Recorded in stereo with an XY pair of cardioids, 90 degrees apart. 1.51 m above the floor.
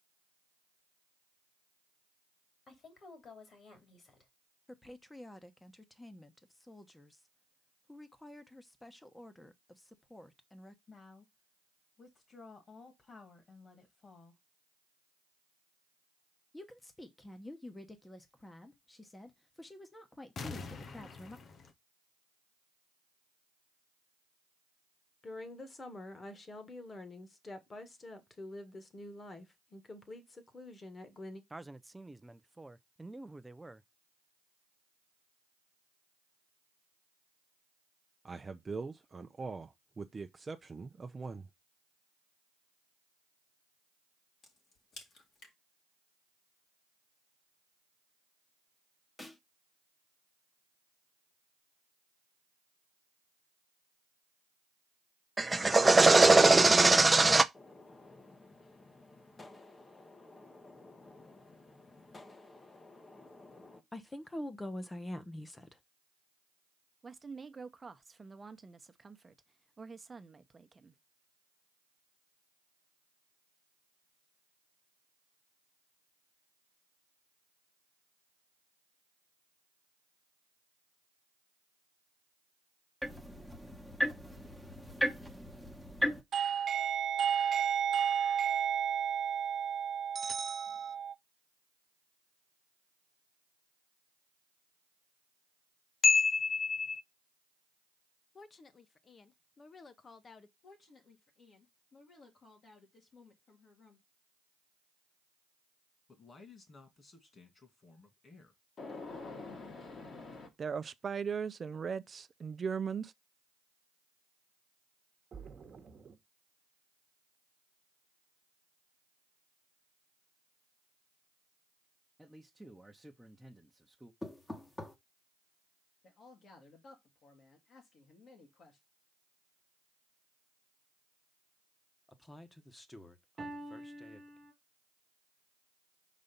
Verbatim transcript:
I think I will go as I am, he said. Her patriotic entertainment of soldiers, who required her special order of support and rec- Now, withdraw all power and let it fall. You can speak, can you, you ridiculous crab, she said, for she was not quite pleased with the crab's remark. During the summer, I shall be learning step by step to live this new life in complete seclusion at Glenny. Tarzan had seen these men before and knew who they were. I have built on all, with the exception of one. I think I will go as I am, he said. Weston may grow cross from the wantonness of comfort, or his son may plague him. Fortunately for Anne, Marilla called out at Fortunately for Anne, Marilla called out at this moment from her room. But light is not the substantial form of air. There are spiders and rats and Germans. At least two are superintendents of school. They all gathered about the poor man, asking him many questions. Applied to the steward on the first day of...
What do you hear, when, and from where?
2.7 s a woman speaking: 55° left, 3 m
4.7 s a woman speaking: 20° left, 1.2 m
10.9 s a woman speaking: 45° left, 2 m
16.5 s a woman speaking: 20° left, 1.2 m
20.4 s an explosion: 60° left, 0.8 m
25.2 s a woman speaking: 40° left, 1.8 m
31.5 s a man speaking: 10° right, 0.5 m
38.2 s a man speaking: 25° right, 0.7 m
44.4 s a crack: 60° left, 2 m
49.2 s a snare drum: 25° left, 1.3 m
55.4 s a drill: 15° right, 0.7 m
57.5 s a gunshot: 35° left, 1.1 m
63.9 s a woman speaking: 25° left, 0.8 m
67.0 s a woman speaking: 25° right, 1.0 m
83.0 s ticking: 10° left, 1.2 m
86.3 s a doorbell: 55° right, 0.6 m
90.2 s a bell: 35° right, 0.7 m
96.0 s a chime: 50° left, 0.6 m
98.3 s a woman speaking: 45° left, 1.1 m
100.6 s a woman speaking: 65° left, 2 m
106.1 s a man speaking: 45° left, 2.5 m
108.8 s a gunshot: 60° left, 2 m
110.6 s a woman speaking: 40° right, 0.5 m
115.3 s a splash: 45° right, 1.3 m
122.2 s a man speaking: straight ahead, 1.1 m
124.2 s knocking: 25° left, 1.3 m
126.0 s a man speaking: 60° left, 2.0 m
132.1 s a man speaking: 20° left, 1.3 m
133.4 s a piano: 30° right, 1.7 m